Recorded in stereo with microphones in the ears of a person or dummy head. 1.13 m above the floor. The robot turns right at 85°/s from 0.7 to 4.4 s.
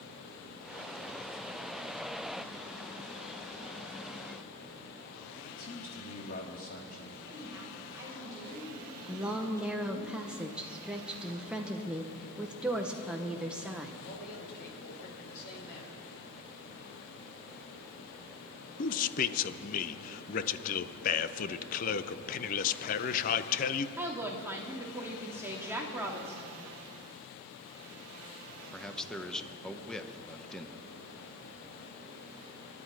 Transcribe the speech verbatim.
A long, narrow passage stretched in front of me, with doors upon either side. Who speaks of me, wretched little barefooted clerk of penniless parish, I tell you? I'll go and find him before you can say Jack Robinson. Perhaps there is a whiff of dinner.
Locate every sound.
5.4 s a man speaking: 45° left (ahead or behind), 2 m
7.3 s a woman speaking: 15° right (ahead or behind), 5 m
9.1 s a woman speaking: 5° right (ahead or behind), 0.9 m
14.0 s a man speaking: 65° left (ahead or behind), 4 m
18.8 s a man speaking: 45° left (ahead or behind), 0.7 m
24.0 s a woman speaking: 10° right (ahead or behind), 2 m
28.7 s a man speaking: centre (ahead or behind), 1.0 m